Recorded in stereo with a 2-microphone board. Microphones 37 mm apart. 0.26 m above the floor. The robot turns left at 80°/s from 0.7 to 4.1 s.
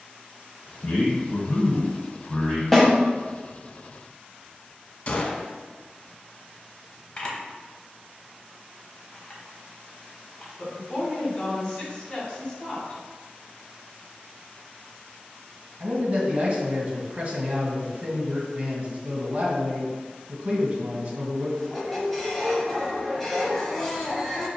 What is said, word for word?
A for who? Query. But before he had gone six steps, he stopped. I noted that the isolators were pressing out over the thin dirt bands as though to laterate the cleavage lines over which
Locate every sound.
0.8 s a man speaking: 135° left, 1.7 m; by 2.6 s 10° right, 1.7 m
2.7 s a snare drum: 10° left (ahead or behind), 1.1 m; by 2.9 s 15° left (ahead or behind), 1.1 m
5.1 s a gunshot: 40° left (ahead or behind), 0.5 m
7.2 s a camera shutter: 25° left (ahead or behind), 0.9 m
10.6 s a woman speaking: 25° left (ahead or behind), 1.6 m
15.8 s a man speaking: 35° right (ahead or behind), 1.5 m
21.6 s a squeak: 10° left (ahead or behind), 0.8 m